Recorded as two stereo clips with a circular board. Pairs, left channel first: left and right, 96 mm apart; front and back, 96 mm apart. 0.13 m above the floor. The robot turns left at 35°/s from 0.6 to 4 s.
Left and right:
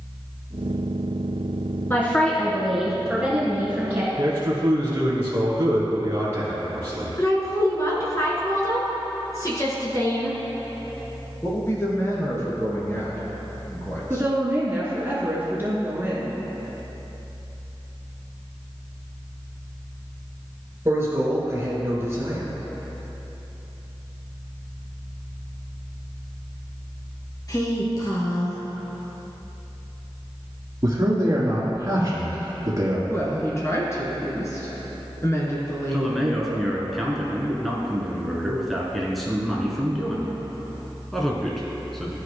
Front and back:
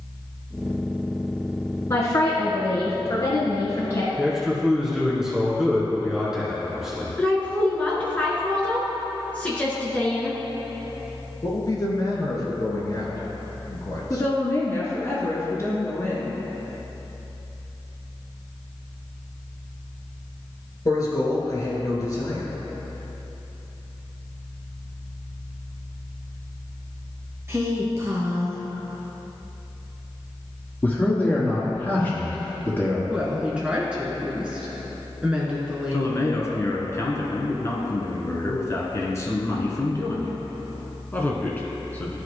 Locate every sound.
1.9 s a woman speaking: 35° left, 1.3 m; by 4.1 s 40° right, 1.3 m
4.2 s a man speaking: 105° right, 1.5 m
7.2 s a woman speaking: 65° left, 1.6 m
11.4 s a man speaking: 35° left, 1.9 m
14.1 s a woman speaking: 35° right, 1.9 m
20.9 s a man speaking: 35° right, 2 m
27.5 s a woman speaking: 125° left, 1.9 m
30.8 s a man speaking: 60° right, 1.9 m
33.1 s a woman speaking: 110° left, 1.2 m
35.9 s a man speaking: straight ahead, 1.3 m
41.1 s a man speaking: 5° left, 1.0 m